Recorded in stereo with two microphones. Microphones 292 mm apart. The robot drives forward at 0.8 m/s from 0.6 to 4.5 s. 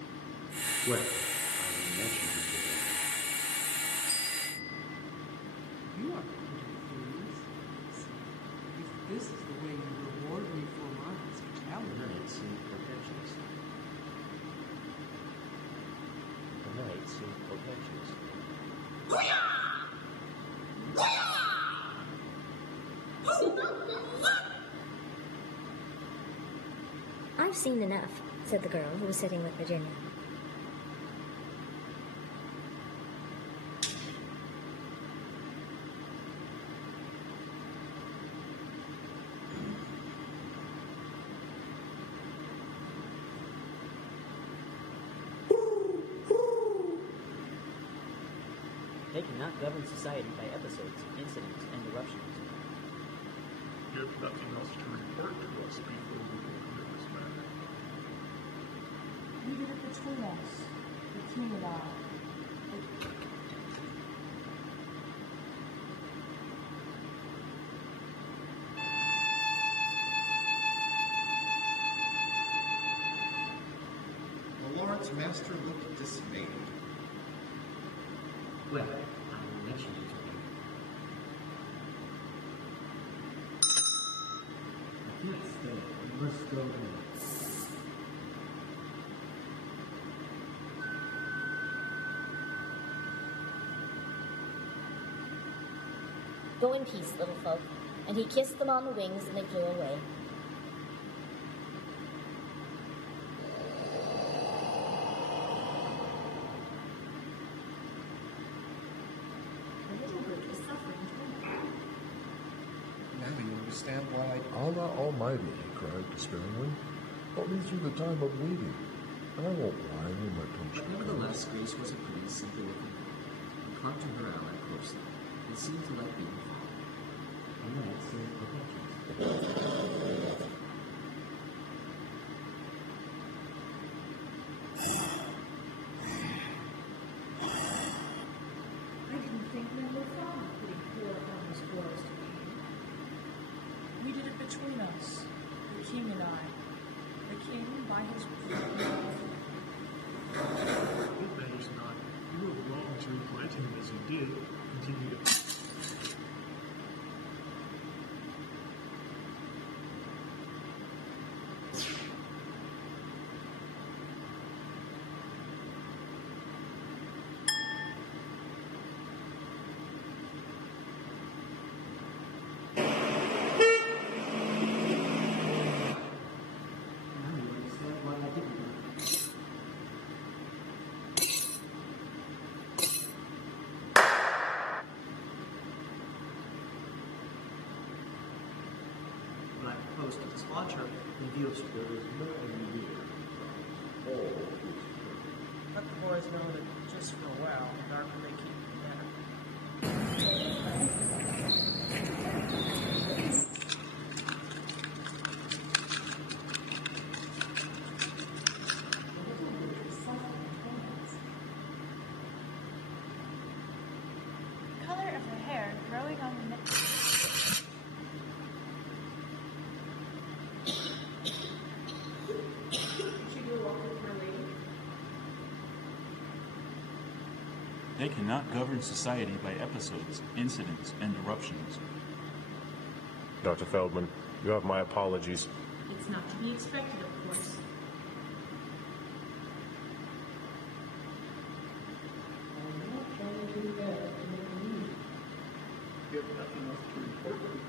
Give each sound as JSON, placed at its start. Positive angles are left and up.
{"t": 0.9, "sound": "a man speaking", "side_deg": 5, "distance_m": 6.0}
{"t": 4.1, "sound": "a bicycle bell", "side_deg": 10, "distance_m": 7.5}
{"t": 5.9, "sound": "a woman speaking", "side_deg": 0, "distance_m": 3.0}
{"t": 11.8, "sound": "a man speaking", "side_deg": -50, "distance_m": 4.5}
{"t": 16.6, "sound": "a man speaking", "side_deg": -20, "distance_m": 1.3}
{"t": 19.1, "sound": "a shout", "side_deg": 65, "distance_m": 4.5}
{"t": 23.4, "sound": "a giggle", "side_deg": -40, "distance_m": 3.0}
{"t": 27.4, "sound": "a woman speaking", "side_deg": 35, "distance_m": 1.0}
{"t": 33.8, "sound": "frying", "side_deg": -45, "distance_m": 5.5}
{"t": 39.5, "sound": "a sliding door", "side_deg": -80, "distance_m": 3.5}
{"t": 45.5, "sound": "a bird", "side_deg": 30, "distance_m": 1.8}
{"t": 49.1, "sound": "a man speaking", "side_deg": 5, "distance_m": 1.0}
{"t": 53.9, "sound": "a man speaking", "side_deg": 55, "distance_m": 2.0}
{"t": 59.4, "sound": "a woman speaking", "side_deg": 10, "distance_m": 3.0}
{"t": 63.0, "sound": "a squeak", "side_deg": 65, "distance_m": 3.0}
{"t": 68.8, "sound": "a violin", "side_deg": 5, "distance_m": 1.5}
{"t": 74.6, "sound": "a man speaking", "side_deg": 45, "distance_m": 4.0}
{"t": 78.7, "sound": "a man speaking", "side_deg": 55, "distance_m": 4.5}
{"t": 83.6, "sound": "a bell", "side_deg": 55, "distance_m": 0.9}
{"t": 85.0, "sound": "a man speaking", "side_deg": -50, "distance_m": 3.5}
{"t": 87.2, "sound": "a hiss", "side_deg": 15, "distance_m": 7.5}
{"t": 90.8, "sound": "a flute", "side_deg": -10, "distance_m": 4.0}
{"t": 96.6, "sound": "a woman speaking", "side_deg": -20, "distance_m": 1.3}
{"t": 103.4, "sound": "breathing", "side_deg": 55, "distance_m": 3.0}
{"t": 109.9, "sound": "a woman speaking", "side_deg": 50, "distance_m": 5.5}
{"t": 111.4, "sound": "a clunk", "side_deg": 70, "distance_m": 2.0}
{"t": 113.1, "sound": "a man speaking", "side_deg": -40, "distance_m": 2.0}
{"t": 114.5, "sound": "a man speaking", "side_deg": -5, "distance_m": 1.7}
{"t": 120.8, "sound": "a man speaking", "side_deg": -50, "distance_m": 3.0}
{"t": 127.6, "sound": "a man speaking", "side_deg": 55, "distance_m": 4.0}
{"t": 129.1, "sound": "tape being pulled", "side_deg": -45, "distance_m": 0.7}
{"t": 134.8, "sound": "a gasp", "side_deg": 30, "distance_m": 1.1}
{"t": 139.1, "sound": "a woman speaking", "side_deg": 30, "distance_m": 5.5}
{"t": 144.0, "sound": "a woman speaking", "side_deg": -40, "distance_m": 1.9}
{"t": 148.4, "sound": "a sliding door", "side_deg": -40, "distance_m": 4.5}
{"t": 151.2, "sound": "a man speaking", "side_deg": 60, "distance_m": 3.0}
{"t": 155.3, "sound": "breaking glass", "side_deg": -60, "distance_m": 1.1}
{"t": 161.7, "sound": "a gunshot", "side_deg": -45, "distance_m": 8.5}
{"t": 167.5, "sound": "a clink", "side_deg": 45, "distance_m": 1.0}
{"t": 172.8, "sound": "a car horn", "side_deg": -25, "distance_m": 5.0}
{"t": 177.1, "sound": "a man speaking", "side_deg": 60, "distance_m": 3.5}
{"t": 179.0, "sound": "dishes clattering", "side_deg": 20, "distance_m": 0.7}
{"t": 184.0, "sound": "a clap", "side_deg": 0, "distance_m": 0.7}
{"t": 189.6, "sound": "a man speaking", "side_deg": 75, "distance_m": 4.0}
{"t": 191.7, "sound": "a man speaking", "side_deg": 15, "distance_m": 5.5}
{"t": 195.7, "sound": "a woman speaking", "side_deg": -45, "distance_m": 1.8}
{"t": 199.8, "sound": "a bird", "side_deg": 5, "distance_m": 3.0}
{"t": 203.6, "sound": "keys jangling", "side_deg": 40, "distance_m": 1.8}
{"t": 209.1, "sound": "a woman speaking", "side_deg": 80, "distance_m": 9.0}
{"t": 214.8, "sound": "a woman speaking", "side_deg": -5, "distance_m": 3.0}
{"t": 216.7, "sound": "tearing paper", "side_deg": -55, "distance_m": 0.8}
{"t": 220.7, "sound": "a cough", "side_deg": 20, "distance_m": 8.5}
{"t": 223.2, "sound": "a woman speaking", "side_deg": 40, "distance_m": 8.0}
{"t": 228.0, "sound": "a man speaking", "side_deg": 0, "distance_m": 2.0}
{"t": 233.4, "sound": "a man speaking", "side_deg": 5, "distance_m": 0.8}
{"t": 235.9, "sound": "a woman speaking", "side_deg": -45, "distance_m": 5.0}
{"t": 237.3, "sound": "keys jangling", "side_deg": 45, "distance_m": 3.5}
{"t": 242.5, "sound": "a man speaking", "side_deg": 25, "distance_m": 9.5}
{"t": 246.1, "sound": "a man speaking", "side_deg": 10, "distance_m": 6.5}